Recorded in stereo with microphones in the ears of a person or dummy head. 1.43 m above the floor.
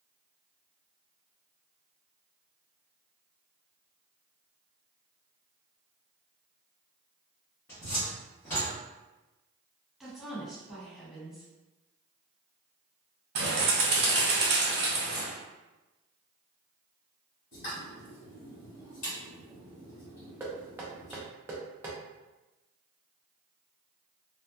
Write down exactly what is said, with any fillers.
That's honest, by heavens.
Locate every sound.
7.7 s a cupboard door: 20° left (ahead or behind), 0.8 m
10.0 s a woman speaking: centre (ahead or behind), 1.2 m
13.3 s a bird: 45° right (ahead or behind), 1.6 m
17.5 s a pop: 30° left (ahead or behind), 1.4 m
20.4 s knocking: 15° right (ahead or behind), 0.6 m